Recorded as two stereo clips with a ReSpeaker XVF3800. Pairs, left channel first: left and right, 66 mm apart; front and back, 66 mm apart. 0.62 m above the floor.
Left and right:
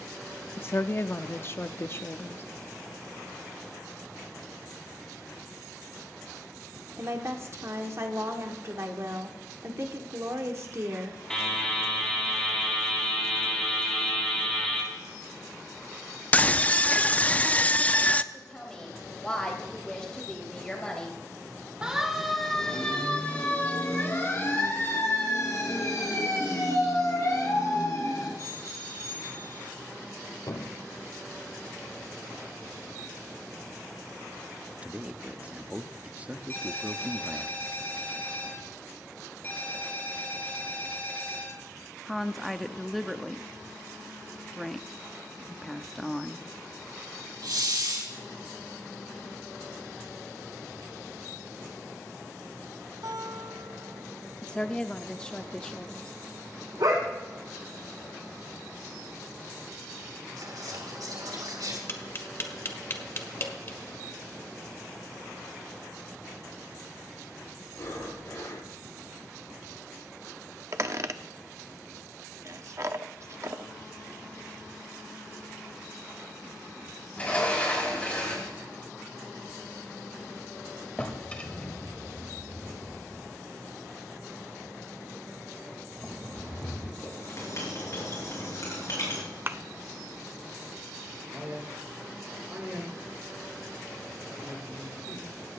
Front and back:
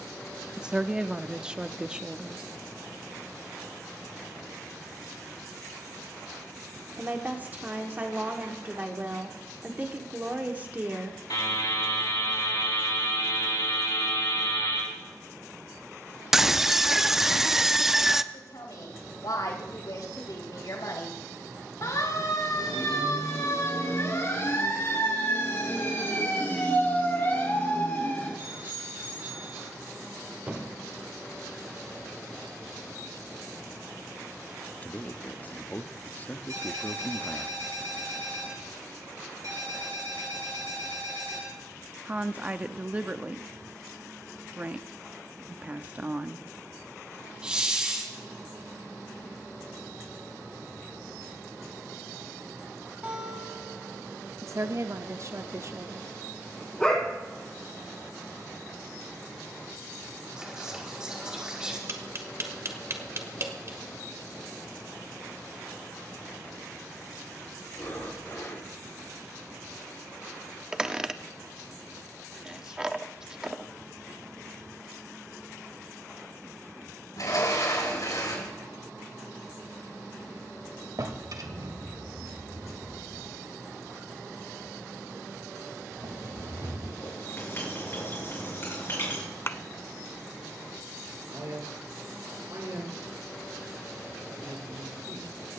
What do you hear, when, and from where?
0.6 s a woman speaking: 110° left, 0.6 m
7.0 s a woman speaking: 125° right, 1.7 m
11.3 s a buzzer: 5° left, 4 m
16.3 s a scream: 105° left, 0.5 m
18.3 s a woman speaking: 10° left, 3.5 m
21.8 s a siren: 20° right, 2.5 m; by 28.3 s 60° left, 8 m
28.4 s a bicycle bell: 125° left, 7.5 m
30.5 s a thud: 110° left, 2 m
34.8 s a man speaking: 40° right, 0.8 m
36.5 s a ringtone: 150° left, 5 m
42.0 s a woman speaking: straight behind, 0.6 m
47.4 s a hiss: 105° right, 3 m
53.0 s a guitar: 115° right, 3.5 m
54.4 s a woman speaking: 160° left, 0.8 m
56.8 s a dog barking: 80° right, 5.5 m
60.4 s whispering: 105° right, 5 m
61.9 s tapping: 135° left, 1.5 m
67.7 s breathing: 45° left, 9 m
70.7 s a squeak: 105° right, 0.7 m
77.2 s a sliding door: 20° left, 5 m
81.0 s a drawer: 160° left, 1.6 m
87.0 s writing: 50° left, 5.5 m
89.5 s a thud: 40° right, 0.7 m
91.3 s a man speaking: 150° right, 3 m